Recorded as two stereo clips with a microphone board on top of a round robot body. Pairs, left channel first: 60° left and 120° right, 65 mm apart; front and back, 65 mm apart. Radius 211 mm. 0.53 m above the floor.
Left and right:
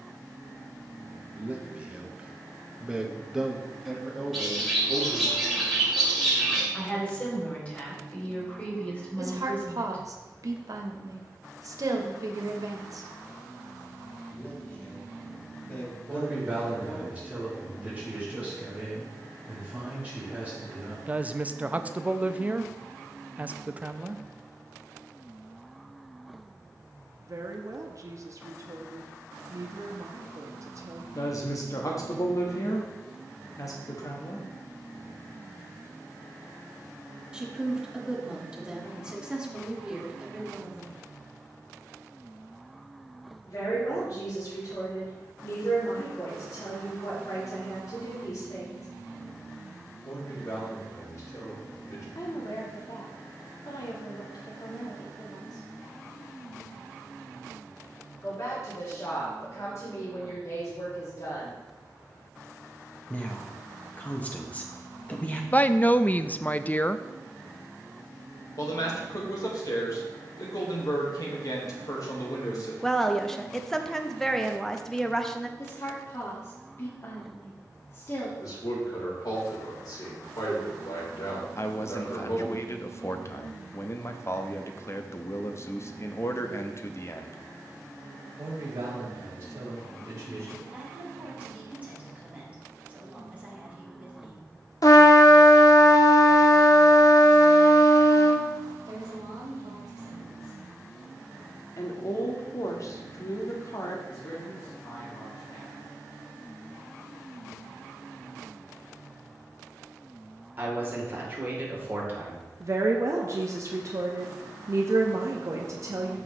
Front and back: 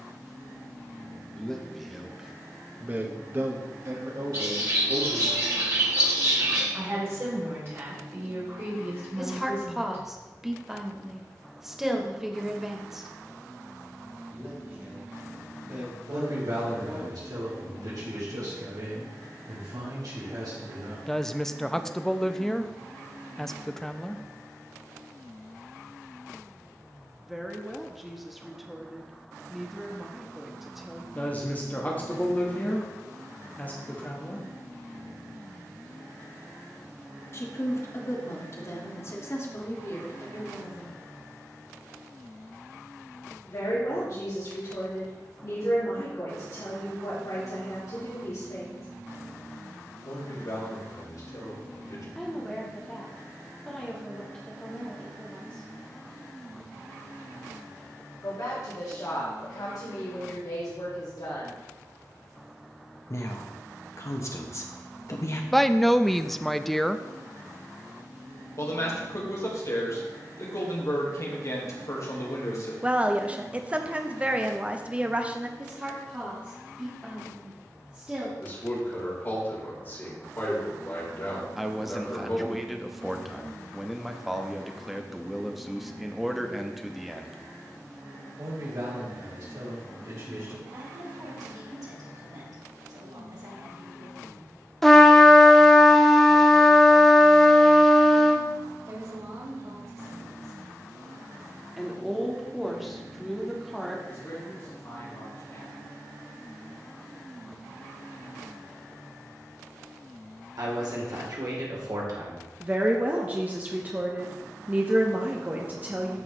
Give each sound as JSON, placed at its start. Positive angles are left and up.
{"t": 1.4, "sound": "a man speaking", "azimuth_deg": -70, "distance_m": 1.4}
{"t": 4.3, "sound": "a bird", "azimuth_deg": 155, "distance_m": 3.5}
{"t": 6.7, "sound": "a woman speaking", "azimuth_deg": 130, "distance_m": 3.0}
{"t": 9.2, "sound": "a woman speaking", "azimuth_deg": -95, "distance_m": 1.5}
{"t": 14.3, "sound": "a man speaking", "azimuth_deg": 120, "distance_m": 3.5}
{"t": 16.1, "sound": "a man speaking", "azimuth_deg": 175, "distance_m": 3.5}
{"t": 21.1, "sound": "a woman speaking", "azimuth_deg": -80, "distance_m": 0.8}
{"t": 27.2, "sound": "a woman speaking", "azimuth_deg": -95, "distance_m": 1.2}
{"t": 31.1, "sound": "a woman speaking", "azimuth_deg": 60, "distance_m": 1.3}
{"t": 37.3, "sound": "a woman speaking", "azimuth_deg": -40, "distance_m": 1.9}
{"t": 43.5, "sound": "a woman speaking", "azimuth_deg": 30, "distance_m": 4.5}
{"t": 50.0, "sound": "a man speaking", "azimuth_deg": 25, "distance_m": 4.0}
{"t": 52.1, "sound": "a woman speaking", "azimuth_deg": 75, "distance_m": 1.6}
{"t": 58.2, "sound": "a woman speaking", "azimuth_deg": 20, "distance_m": 2.5}
{"t": 63.1, "sound": "a woman speaking", "azimuth_deg": 0, "distance_m": 1.0}
{"t": 65.5, "sound": "a woman speaking", "azimuth_deg": 85, "distance_m": 0.6}
{"t": 68.6, "sound": "a man speaking", "azimuth_deg": 35, "distance_m": 2.5}
{"t": 72.8, "sound": "a woman speaking", "azimuth_deg": 135, "distance_m": 0.9}
{"t": 75.6, "sound": "a woman speaking", "azimuth_deg": 110, "distance_m": 2.0}
{"t": 78.4, "sound": "a man speaking", "azimuth_deg": 55, "distance_m": 3.5}
{"t": 81.6, "sound": "a man speaking", "azimuth_deg": 95, "distance_m": 1.1}
{"t": 88.4, "sound": "a man speaking", "azimuth_deg": -165, "distance_m": 4.0}
{"t": 90.7, "sound": "a woman speaking", "azimuth_deg": 175, "distance_m": 4.0}
{"t": 94.8, "sound": "a trumpet", "azimuth_deg": 85, "distance_m": 1.2}
{"t": 98.9, "sound": "a woman speaking", "azimuth_deg": -140, "distance_m": 2.5}
{"t": 101.8, "sound": "a woman speaking", "azimuth_deg": 90, "distance_m": 1.6}
{"t": 104.1, "sound": "a man speaking", "azimuth_deg": 50, "distance_m": 4.0}
{"t": 110.6, "sound": "a man speaking", "azimuth_deg": -175, "distance_m": 3.0}
{"t": 112.6, "sound": "a woman speaking", "azimuth_deg": -125, "distance_m": 1.2}